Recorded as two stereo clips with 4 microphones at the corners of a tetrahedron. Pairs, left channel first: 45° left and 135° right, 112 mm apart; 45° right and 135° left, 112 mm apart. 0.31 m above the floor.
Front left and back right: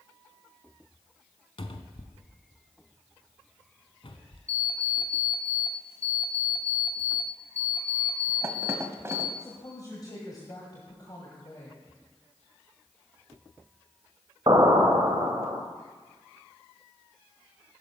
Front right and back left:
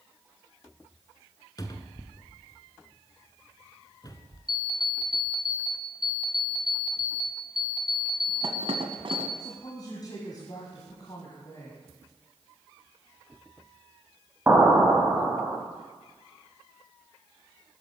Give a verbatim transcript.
Suppose you take us back to Peconic Bay.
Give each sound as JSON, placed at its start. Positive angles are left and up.
{"t": 1.6, "sound": "a cupboard door", "azimuth_deg": 10, "distance_m": 0.9}
{"t": 4.5, "sound": "an alarm clock", "azimuth_deg": 160, "distance_m": 1.1}
{"t": 9.4, "sound": "a woman speaking", "azimuth_deg": 0, "distance_m": 1.7}
{"t": 14.5, "sound": "an explosion", "azimuth_deg": -160, "distance_m": 1.6}